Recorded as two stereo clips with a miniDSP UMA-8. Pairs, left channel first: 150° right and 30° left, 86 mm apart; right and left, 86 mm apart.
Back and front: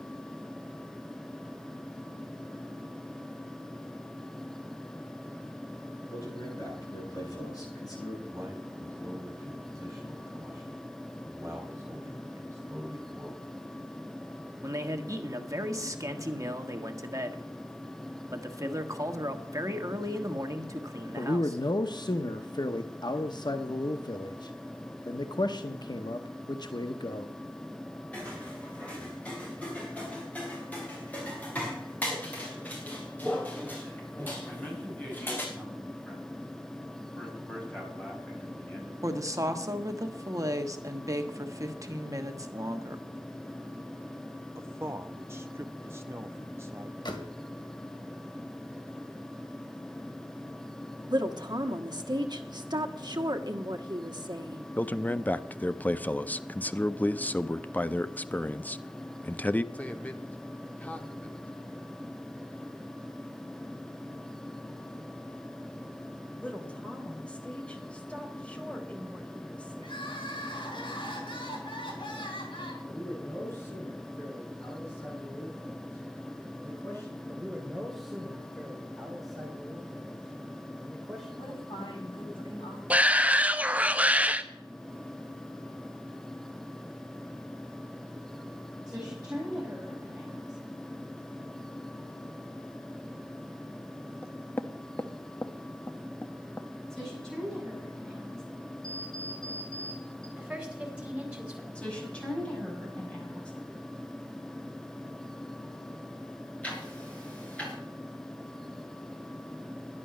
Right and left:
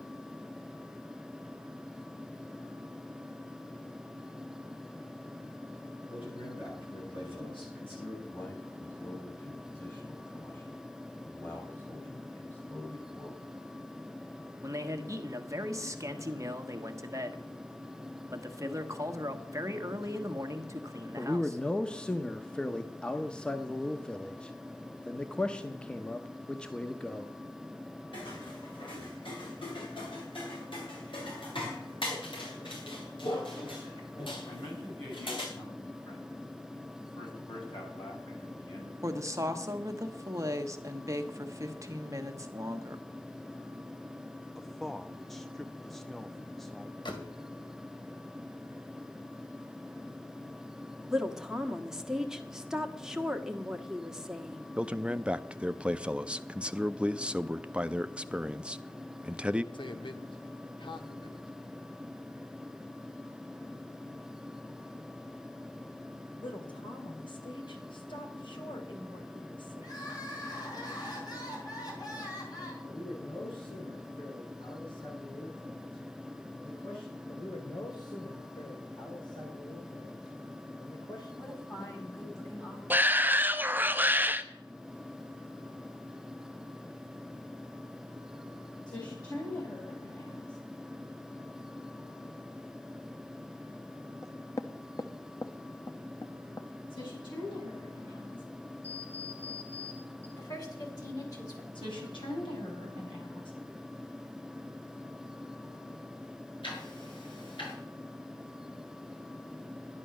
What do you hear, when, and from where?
6.1 s a man speaking: 105° right, 9.5 m
8.2 s a man speaking: 35° right, 3.5 m
14.6 s a man speaking: 55° left, 1.4 m
21.2 s a man speaking: 165° right, 0.8 m
28.1 s footsteps: 75° right, 7 m; by 35.5 s 85° right, 3 m
34.5 s a man speaking: 75° right, 5.5 m
39.0 s a woman speaking: 55° left, 1.4 m
44.5 s a man speaking: 5° right, 0.5 m
47.0 s a door slam: 120° right, 2 m
51.1 s a woman speaking: 5° left, 1.5 m
54.8 s a man speaking: 155° left, 0.5 m
59.7 s a man speaking: 80° right, 1.3 m
66.4 s a woman speaking: 75° right, 3 m
69.8 s crying: 135° right, 4.5 m
72.8 s a man speaking: 90° right, 7 m
77.3 s a man speaking: 60° right, 2.5 m
81.4 s a woman speaking: 140° right, 7 m
82.9 s a shout: 75° left, 0.9 m
88.9 s a woman speaking: 50° right, 3.5 m
94.2 s knocking: 100° right, 1.0 m
96.9 s a woman speaking: 65° right, 9 m
98.8 s an alarm clock: 150° right, 5 m
100.4 s a woman speaking: 45° right, 4 m
101.8 s a woman speaking: 75° right, 5.5 m
106.6 s ticking: 75° right, 5 m